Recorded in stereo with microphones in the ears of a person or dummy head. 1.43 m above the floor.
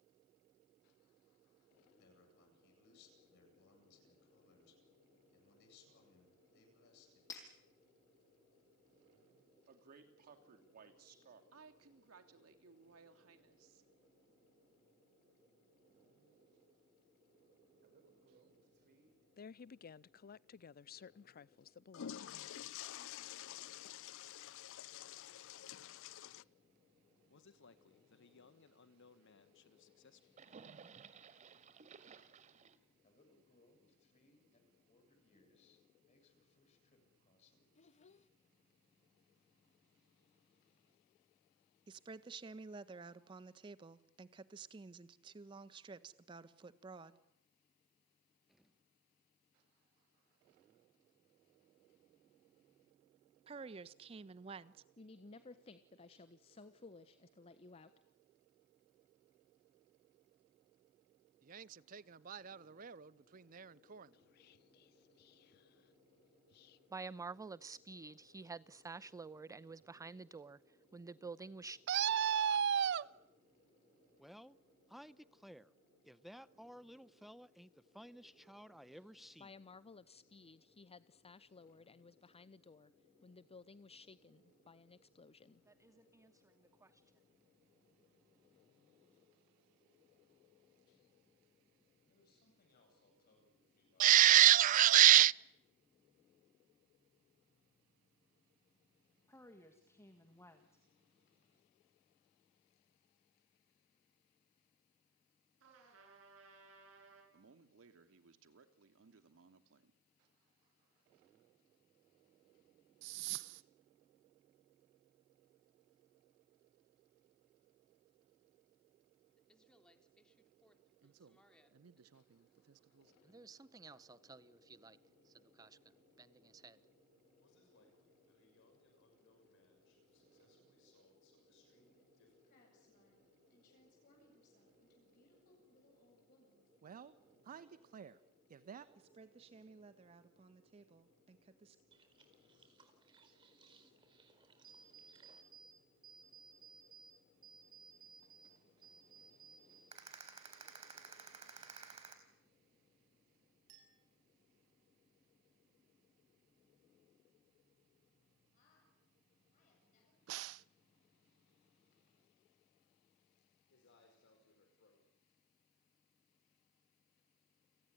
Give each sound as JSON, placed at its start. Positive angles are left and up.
{"t": 2.0, "sound": "a man speaking", "side_deg": 65, "distance_m": 9.0}
{"t": 7.3, "sound": "breaking glass", "side_deg": 25, "distance_m": 6.0}
{"t": 9.7, "sound": "a man speaking", "side_deg": -55, "distance_m": 2.5}
{"t": 11.5, "sound": "a woman speaking", "side_deg": -75, "distance_m": 3.0}
{"t": 17.8, "sound": "a man speaking", "side_deg": -60, "distance_m": 4.5}
{"t": 19.4, "sound": "a woman speaking", "side_deg": 45, "distance_m": 0.5}
{"t": 21.9, "sound": "a toilet flushing", "side_deg": 70, "distance_m": 0.6}
{"t": 27.3, "sound": "a man speaking", "side_deg": 65, "distance_m": 1.7}
{"t": 30.4, "sound": "a splash", "side_deg": -40, "distance_m": 2.0}
{"t": 33.0, "sound": "a man speaking", "side_deg": 40, "distance_m": 6.5}
{"t": 37.8, "sound": "a child speaking", "side_deg": 35, "distance_m": 1.2}
{"t": 41.9, "sound": "a woman speaking", "side_deg": -25, "distance_m": 1.5}
{"t": 48.5, "sound": "an explosion", "side_deg": 0, "distance_m": 3.5}
{"t": 53.5, "sound": "a woman speaking", "side_deg": -30, "distance_m": 1.3}
{"t": 55.0, "sound": "a woman speaking", "side_deg": 35, "distance_m": 1.2}
{"t": 61.4, "sound": "a man speaking", "side_deg": -40, "distance_m": 0.8}
{"t": 64.1, "sound": "whispering", "side_deg": 55, "distance_m": 0.7}
{"t": 66.9, "sound": "a woman speaking", "side_deg": -20, "distance_m": 0.7}
{"t": 71.9, "sound": "a scream", "side_deg": -60, "distance_m": 1.0}
{"t": 74.2, "sound": "a man speaking", "side_deg": 0, "distance_m": 0.7}
{"t": 79.4, "sound": "a woman speaking", "side_deg": 30, "distance_m": 0.7}
{"t": 85.6, "sound": "a woman speaking", "side_deg": -25, "distance_m": 2.5}
{"t": 92.0, "sound": "a man speaking", "side_deg": 50, "distance_m": 7.5}
{"t": 94.0, "sound": "a shout", "side_deg": -35, "distance_m": 0.7}
{"t": 99.3, "sound": "a woman speaking", "side_deg": 15, "distance_m": 1.8}
{"t": 105.6, "sound": "a trumpet", "side_deg": -85, "distance_m": 9.5}
{"t": 107.3, "sound": "a man speaking", "side_deg": -75, "distance_m": 2.5}
{"t": 113.0, "sound": "a whoosh", "side_deg": -65, "distance_m": 0.8}
{"t": 119.4, "sound": "a woman speaking", "side_deg": 5, "distance_m": 3.5}
{"t": 121.0, "sound": "a man speaking", "side_deg": -70, "distance_m": 1.2}
{"t": 123.2, "sound": "a man speaking", "side_deg": -15, "distance_m": 1.3}
{"t": 127.4, "sound": "a man speaking", "side_deg": 70, "distance_m": 6.5}
{"t": 132.4, "sound": "a woman speaking", "side_deg": 50, "distance_m": 8.5}
{"t": 136.8, "sound": "a man speaking", "side_deg": -50, "distance_m": 1.1}
{"t": 138.9, "sound": "a woman speaking", "side_deg": -30, "distance_m": 1.6}
{"t": 141.9, "sound": "chewing", "side_deg": -25, "distance_m": 4.0}
{"t": 144.6, "sound": "an alarm clock", "side_deg": -25, "distance_m": 7.0}
{"t": 149.9, "sound": "a rattle", "side_deg": -35, "distance_m": 4.5}
{"t": 153.7, "sound": "a clink", "side_deg": -85, "distance_m": 8.5}
{"t": 158.5, "sound": "a woman speaking", "side_deg": 45, "distance_m": 8.0}
{"t": 160.3, "sound": "a crack", "side_deg": -80, "distance_m": 0.6}
{"t": 163.7, "sound": "a man speaking", "side_deg": 65, "distance_m": 4.5}